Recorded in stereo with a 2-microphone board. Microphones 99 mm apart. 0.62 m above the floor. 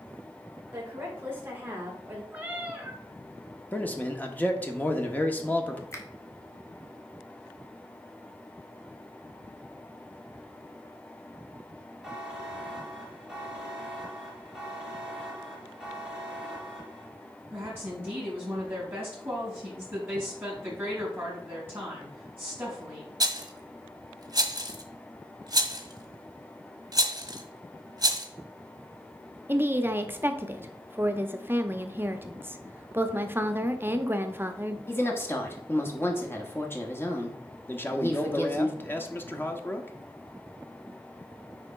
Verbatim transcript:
The correct list I have are the... Furnessmen object to more than a very small per... Perhaps indeed it was one of their best qualities that they spent the greater part of their time stuffily. Indeed, I expected it, for it is a family inheritance. Both my father and grandfather... He's an upstart who must once have had a fortune of his own. Then shall we build the raft? Asked Mister Hosbrook.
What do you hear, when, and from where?
0.7 s a woman speaking: 25° right (ahead or behind), 3 m; by 2.2 s 20° right (ahead or behind), 1.8 m
2.3 s a cat meowing: 15° right (ahead or behind), 1.4 m
3.7 s a man speaking: 15° left (ahead or behind), 1.1 m
5.9 s a finger snap: 30° left (ahead or behind), 1.3 m
12.0 s a buzzer: 5° right (ahead or behind), 2 m
17.5 s a woman speaking: 20° right (ahead or behind), 3.5 m
23.2 s a rattle: 40° right (ahead or behind), 0.9 m
29.5 s a woman speaking: 20° right (ahead or behind), 0.6 m
34.9 s a woman speaking: 25° left (ahead or behind), 1.3 m
37.7 s a man speaking: 20° left (ahead or behind), 0.8 m